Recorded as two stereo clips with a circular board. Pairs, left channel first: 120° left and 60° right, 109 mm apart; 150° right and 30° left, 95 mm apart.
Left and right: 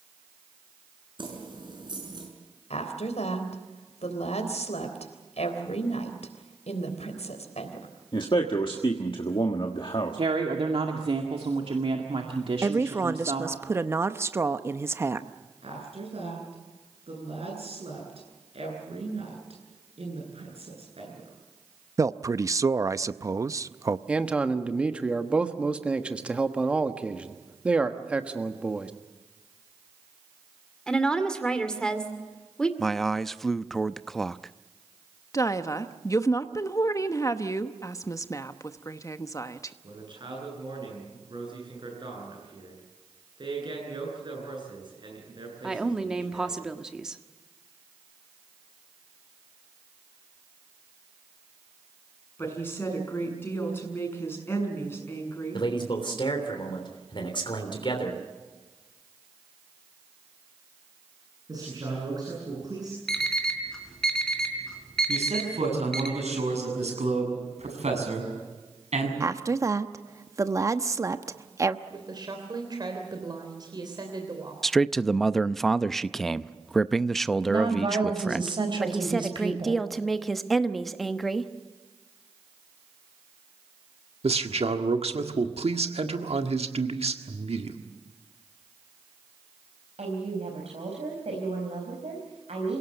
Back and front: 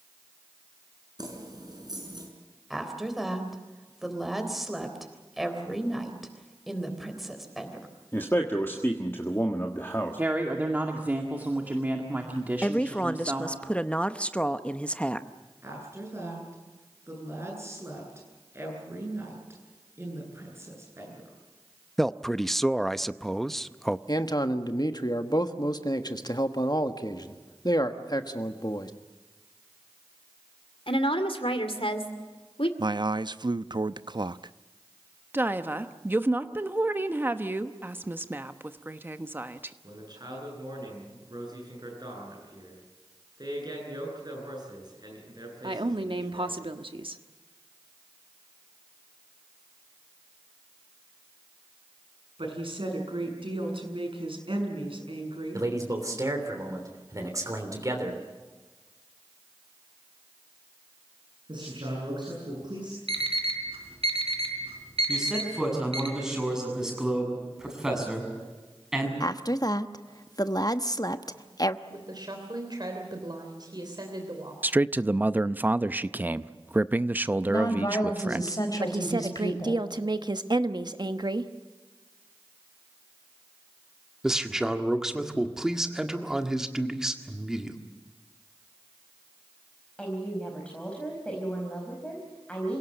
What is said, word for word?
After that, the lad slept every night in the princess' bedroom. The inspector was speaking to the woman of the house. Harry, are there not examples in which a man of my condition... Every Frondus must put a knot of straw in his hat. After that, the lad slept every night in the princess' bedroom. Felt pretty sore, I suppose. Oh. Anton and Dmitri are both most anxious to help on all occasions. They are excellent boys. An anonymous writer says, we... My eyes flew toward the clock. Diva, you've not been hoarding, have you? Asked Miss Mapp with great anxiety. With a child of morning, rosy-fingered dawn appeared. They again yoked their horses, and in their place... I only name possibilities. But he said a great deal to make his enemies angry. The ladies both stared for a moment, and then exclaimed together. Mister John Oakes, will please... You set foot on one of the shores of this globe, Professor, and... After that, the lad slept every... With the shuffling tread of the blind, he ascended the walk. Straight to the mother and father she came, gripping the shoulder of each with friend. But he said a great deal to make his enemies angry. Mister John Rokesmith will please enter on his duties immediately. And you never told her that you were in love with him? I mean...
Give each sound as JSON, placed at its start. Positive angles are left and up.
{"t": 1.2, "sound": "keys jangling", "azimuth_deg": -15, "distance_m": 6.5}
{"t": 2.7, "sound": "a woman speaking", "azimuth_deg": 120, "distance_m": 3.5}
{"t": 8.1, "sound": "a man speaking", "azimuth_deg": 150, "distance_m": 1.5}
{"t": 10.2, "sound": "a woman speaking", "azimuth_deg": -40, "distance_m": 2.0}
{"t": 12.6, "sound": "a woman speaking", "azimuth_deg": -90, "distance_m": 0.9}
{"t": 15.6, "sound": "a woman speaking", "azimuth_deg": -30, "distance_m": 10.0}
{"t": 22.0, "sound": "a man speaking", "azimuth_deg": -65, "distance_m": 0.5}
{"t": 24.1, "sound": "a man speaking", "azimuth_deg": -135, "distance_m": 1.4}
{"t": 30.9, "sound": "a woman speaking", "azimuth_deg": -155, "distance_m": 2.5}
{"t": 32.8, "sound": "a man speaking", "azimuth_deg": 35, "distance_m": 0.6}
{"t": 35.3, "sound": "a woman speaking", "azimuth_deg": 85, "distance_m": 1.1}
{"t": 39.8, "sound": "a man speaking", "azimuth_deg": -15, "distance_m": 9.5}
{"t": 45.6, "sound": "a woman speaking", "azimuth_deg": 25, "distance_m": 1.4}
{"t": 52.4, "sound": "a woman speaking", "azimuth_deg": 50, "distance_m": 6.0}
{"t": 55.5, "sound": "a man speaking", "azimuth_deg": 80, "distance_m": 3.0}
{"t": 61.5, "sound": "a man speaking", "azimuth_deg": -5, "distance_m": 8.5}
{"t": 63.1, "sound": "an alarm clock", "azimuth_deg": 35, "distance_m": 3.5}
{"t": 65.1, "sound": "a man speaking", "azimuth_deg": -55, "distance_m": 7.0}
{"t": 69.2, "sound": "a woman speaking", "azimuth_deg": -115, "distance_m": 1.0}
{"t": 71.9, "sound": "a woman speaking", "azimuth_deg": -10, "distance_m": 3.5}
{"t": 74.6, "sound": "a man speaking", "azimuth_deg": 40, "distance_m": 0.5}
{"t": 77.5, "sound": "a woman speaking", "azimuth_deg": -100, "distance_m": 4.0}
{"t": 78.8, "sound": "a woman speaking", "azimuth_deg": 35, "distance_m": 1.1}
{"t": 84.2, "sound": "a man speaking", "azimuth_deg": -55, "distance_m": 1.7}
{"t": 90.0, "sound": "a woman speaking", "azimuth_deg": -70, "distance_m": 4.5}